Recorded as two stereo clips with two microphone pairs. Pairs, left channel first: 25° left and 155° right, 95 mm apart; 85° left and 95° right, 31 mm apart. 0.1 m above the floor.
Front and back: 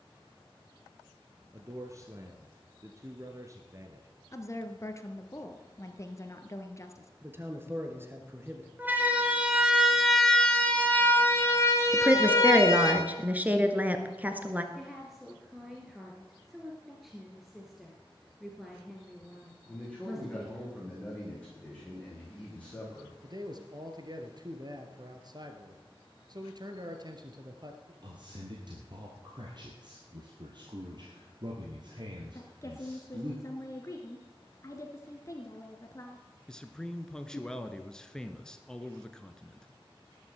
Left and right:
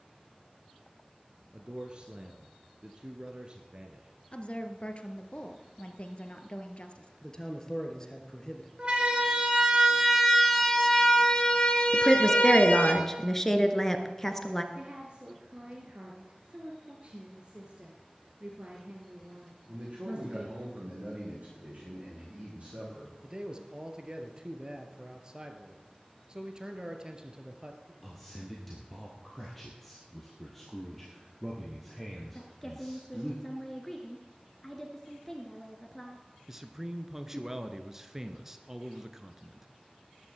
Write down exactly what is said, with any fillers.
A door slams. The two runners have vanished. Observe Bertram the Bull when things are not going just as the town authorities had prohibited. The print was very large, and a shaded lamp cast a light. Perhaps so kind-hearted, so affectionate a sister, replied Henry Warren. When the children got home from the nutting expedition and had eaten supper, the day was altogether too bad for outside work, so we turned our attention to the hut. I'll send it to Bob Cratchit's, whispered Scrooge, rubbing his hands. Guessing this was in some way a greeting, I did the same thing by way of reply. His supreme punctuality was famous all over the continent.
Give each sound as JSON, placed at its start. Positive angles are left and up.
{"t": 1.5, "sound": "a man speaking", "azimuth_deg": -125, "distance_m": 1.4}
{"t": 4.3, "sound": "a woman speaking", "azimuth_deg": 65, "distance_m": 1.5}
{"t": 7.2, "sound": "a man speaking", "azimuth_deg": 145, "distance_m": 1.8}
{"t": 8.8, "sound": "a siren", "azimuth_deg": -100, "distance_m": 2.5}
{"t": 11.9, "sound": "a woman speaking", "azimuth_deg": 150, "distance_m": 1.4}
{"t": 14.7, "sound": "a woman speaking", "azimuth_deg": -70, "distance_m": 1.9}
{"t": 19.7, "sound": "a man speaking", "azimuth_deg": -55, "distance_m": 8.0}
{"t": 23.2, "sound": "a man speaking", "azimuth_deg": -145, "distance_m": 1.9}
{"t": 28.0, "sound": "a man speaking", "azimuth_deg": 170, "distance_m": 2.5}
{"t": 32.4, "sound": "a woman speaking", "azimuth_deg": 15, "distance_m": 1.3}
{"t": 36.5, "sound": "a man speaking", "azimuth_deg": -45, "distance_m": 1.1}